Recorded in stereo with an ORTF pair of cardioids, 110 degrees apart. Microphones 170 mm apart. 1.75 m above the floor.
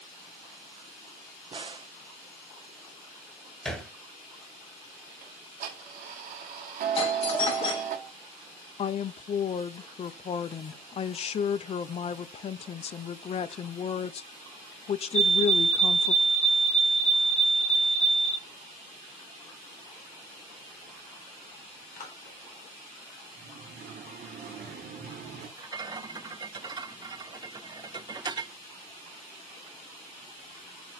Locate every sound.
1.5 s a crack: 30° right, 1.7 m
3.6 s a thud: 5° left, 3.5 m
5.2 s ticking: 60° right, 3.5 m
7.0 s a doorbell: 35° left, 3.5 m
8.8 s a woman speaking: 40° left, 0.7 m
15.1 s a fire alarm: 5° left, 2.5 m
22.0 s a clap: 50° left, 4.5 m
23.3 s singing: 65° right, 4.5 m
25.6 s a rattle: 25° right, 0.7 m